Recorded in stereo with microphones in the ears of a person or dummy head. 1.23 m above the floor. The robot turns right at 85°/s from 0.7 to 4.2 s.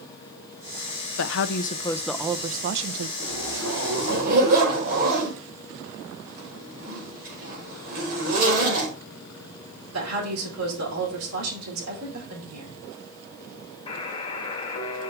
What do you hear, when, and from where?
1.2 s a woman speaking: 100° left, 0.6 m; by 3.1 s 95° right, 0.6 m
3.2 s a zipper: 45° right (ahead or behind), 5 m; by 8.9 s 50° right (ahead or behind), 5 m
9.9 s a woman speaking: 85° right, 4 m
13.9 s a buzzer: 30° left (ahead or behind), 1.3 m